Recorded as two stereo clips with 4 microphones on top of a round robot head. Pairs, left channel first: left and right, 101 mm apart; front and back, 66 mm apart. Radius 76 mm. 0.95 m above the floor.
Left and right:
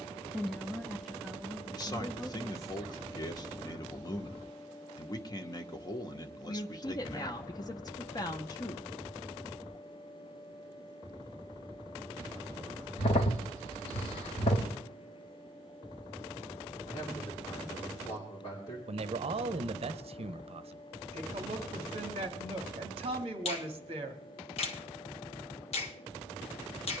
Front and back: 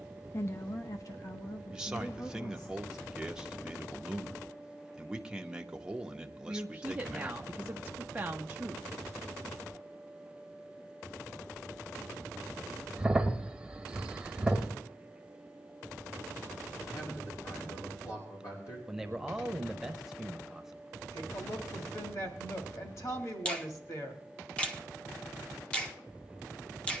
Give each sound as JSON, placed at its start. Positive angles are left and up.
{"t": 0.3, "sound": "a woman speaking", "azimuth_deg": 0, "distance_m": 0.7}
{"t": 1.7, "sound": "a man speaking", "azimuth_deg": 105, "distance_m": 1.1}
{"t": 6.5, "sound": "a woman speaking", "azimuth_deg": 115, "distance_m": 0.7}
{"t": 13.0, "sound": "a crack", "azimuth_deg": 100, "distance_m": 1.2}
{"t": 16.9, "sound": "a man speaking", "azimuth_deg": 35, "distance_m": 2.5}
{"t": 18.9, "sound": "a man speaking", "azimuth_deg": -100, "distance_m": 0.7}
{"t": 21.1, "sound": "a woman speaking", "azimuth_deg": -50, "distance_m": 1.6}
{"t": 23.4, "sound": "a finger snap", "azimuth_deg": 70, "distance_m": 1.4}